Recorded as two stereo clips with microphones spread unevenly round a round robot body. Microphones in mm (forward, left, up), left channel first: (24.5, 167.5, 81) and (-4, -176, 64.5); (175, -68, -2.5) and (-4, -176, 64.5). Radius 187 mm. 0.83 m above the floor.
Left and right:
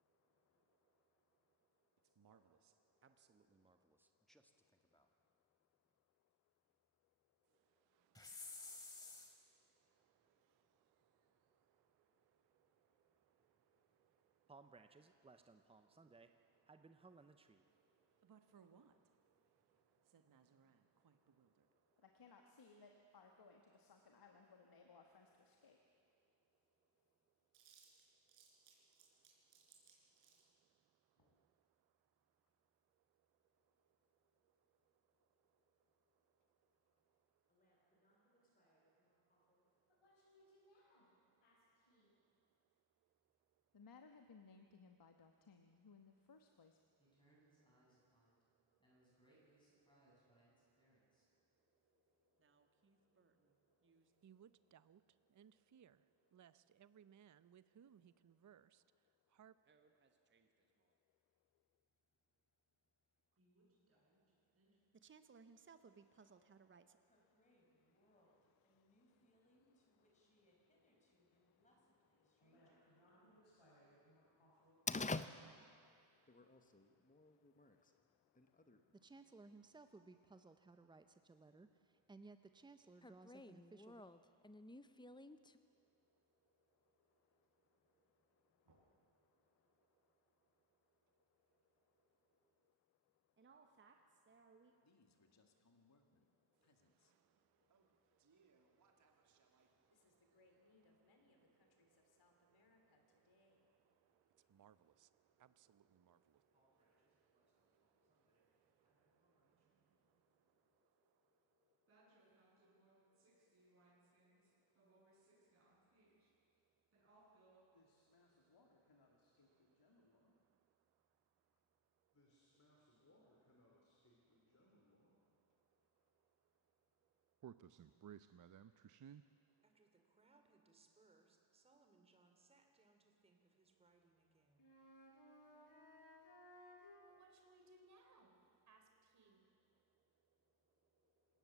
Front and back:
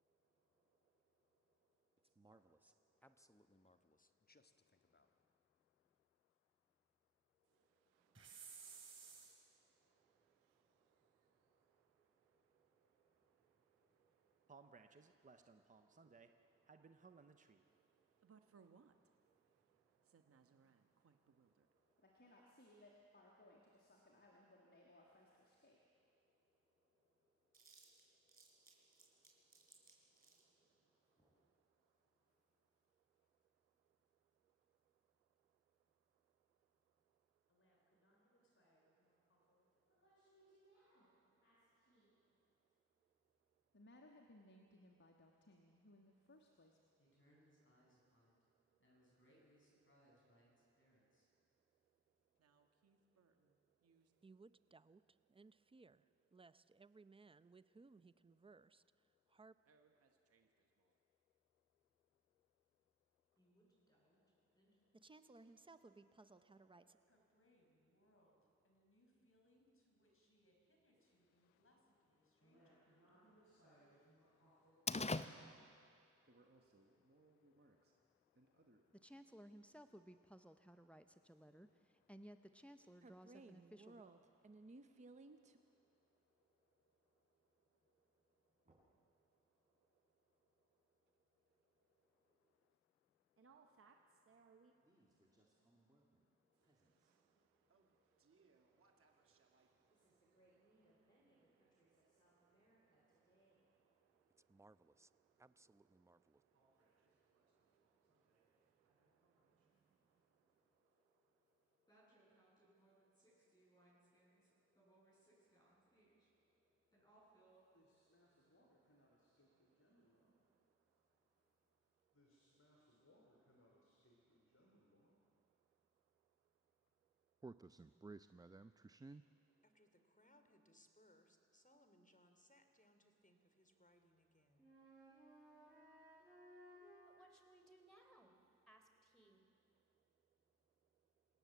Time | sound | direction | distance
2.0 | a man speaking | 80° right | 1.2 m
8.2 | a hiss | 165° left | 1.5 m
14.5 | a man speaking | 115° right | 0.8 m
18.2 | a woman speaking | 125° right | 1.0 m
22.0 | a woman speaking | 70° left | 1.6 m
27.5 | chewing | 105° right | 5 m
31.2 | knocking | 110° left | 4.5 m
37.5 | a woman speaking | 20° left | 4 m
39.9 | a woman speaking | 80° left | 6.5 m
43.7 | a woman speaking | 55° left | 1.1 m
47.0 | a man speaking | 10° left | 9 m
52.4 | a woman speaking | 150° right | 1.7 m
54.2 | a woman speaking | 70° right | 0.7 m
59.6 | a man speaking | 145° right | 1.3 m
63.4 | a woman speaking | 40° right | 10 m
64.9 | a woman speaking | 70° right | 1.1 m
67.1 | a woman speaking | 15° left | 5 m
72.4 | a woman speaking | 80° left | 6.5 m
74.9 | a door slam | 20° left | 0.6 m
76.3 | a man speaking | 150° left | 1.1 m
78.9 | a woman speaking | 25° right | 0.8 m
83.0 | a woman speaking | 155° left | 0.6 m
88.7 | knocking | 95° right | 8.5 m
93.4 | a woman speaking | 135° right | 1.2 m
94.8 | a man speaking | 125° left | 2 m
97.7 | a man speaking | 125° right | 2.5 m
99.9 | a woman speaking | 105° left | 3.5 m
104.3 | a man speaking | 65° right | 0.7 m
106.5 | a man speaking | 170° right | 6.5 m
111.9 | a woman speaking | 40° right | 8 m
117.7 | a man speaking | 60° left | 2 m
122.1 | a man speaking | 35° left | 3 m
127.4 | a man speaking | 65° right | 0.6 m
129.6 | a woman speaking | 20° right | 2.5 m
134.6 | a flute | 125° left | 4.5 m
137.1 | a woman speaking | 55° right | 3.5 m